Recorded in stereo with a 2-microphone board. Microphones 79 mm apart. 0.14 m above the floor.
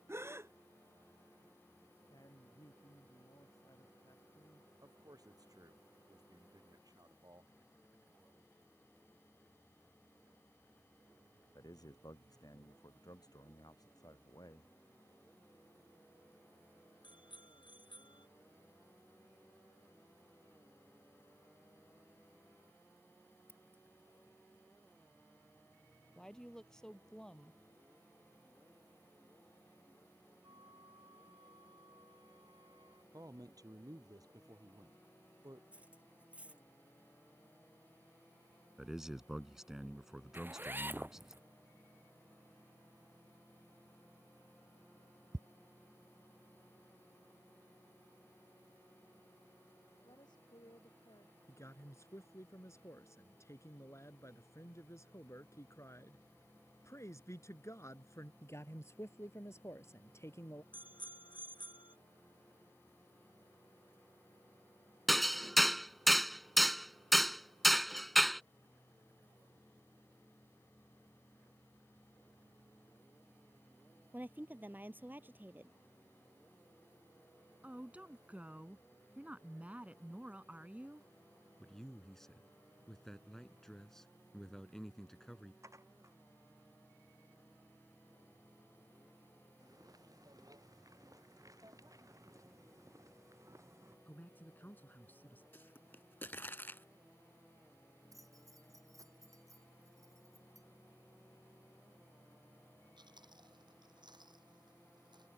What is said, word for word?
Can roofing be more satisfactory? Of course it's true. Just the indignant shout of all. That is his buggy standing before the drugstore on the opposite side of the way. Why do you look so glum? Carl meant to remove this before he went, but... That is his buggy standing before the drugstore on the opposite side. Let us clear the curb. He got him swiftly from his horse, and taking the lad by the fringe of his hauberk, he cried, "Praise be to God for..." He got him swiftly from his horse, and taking the... When I think of them, I am so agitated. Oh, don't go. You're not mad at Nora, are you? But you, he said, with that light dress, and without anything to cover you. Go back to the council house, citizen.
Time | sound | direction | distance
0.1 | a gasp | 35° right (ahead or behind) | ?
2.1 | a woman speaking | 50° left (ahead or behind) | ?
4.8 | a man speaking | 55° right (ahead or behind) | ?
11.6 | a man speaking | 50° left (ahead or behind) | ?
17.0 | a bicycle bell | 80° left | ?
23.5 | scissors | 30° right (ahead or behind) | ?
26.1 | a woman speaking | 10° left (ahead or behind) | ?
30.4 | a flute | 70° right (ahead or behind) | ?
33.1 | a man speaking | 50° right (ahead or behind) | ?
35.7 | cutlery clinking | 15° right (ahead or behind) | ?
38.8 | a man speaking | 5° right (ahead or behind) | ?
40.3 | a zipper | 25° right (ahead or behind) | ?
45.3 | ticking | 50° right (ahead or behind) | ?
50.0 | a woman speaking | 65° left (ahead or behind) | ?
51.5 | a man speaking | 40° left (ahead or behind) | ?
58.4 | a man speaking | 35° left (ahead or behind) | ?
60.7 | a bicycle bell | 75° left (ahead or behind) | ?
65.1 | hammering | centre (ahead or behind) | ?
74.1 | a woman speaking | 25° right (ahead or behind) | ?
77.6 | a woman speaking | 20° right (ahead or behind) | ?
81.6 | a man speaking | 5° left (ahead or behind) | ?
85.6 | dishes clattering | 40° right (ahead or behind) | ?
89.6 | footsteps | 50° right (ahead or behind) | ?
94.1 | a man speaking | 25° left (ahead or behind) | ?
95.5 | a pop | 25° left (ahead or behind) | ?
98.1 | keys jangling | 45° right (ahead or behind) | ?
103.0 | chewing | 70° right (ahead or behind) | ?